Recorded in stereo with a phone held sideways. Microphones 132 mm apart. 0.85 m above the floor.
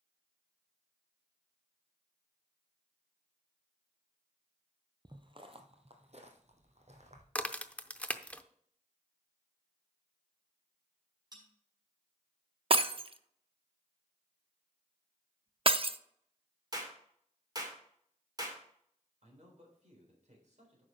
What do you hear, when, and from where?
5.0 s footsteps: 35° right (ahead or behind), 1.1 m; by 7.2 s 60° right (ahead or behind), 2 m
7.3 s a crack: 10° left (ahead or behind), 0.6 m
11.3 s a bell: 30° right (ahead or behind), 4.5 m
12.7 s breaking glass: 45° right (ahead or behind), 0.5 m
16.7 s a clap: 30° right (ahead or behind), 2 m
19.2 s a man speaking: 65° right (ahead or behind), 4 m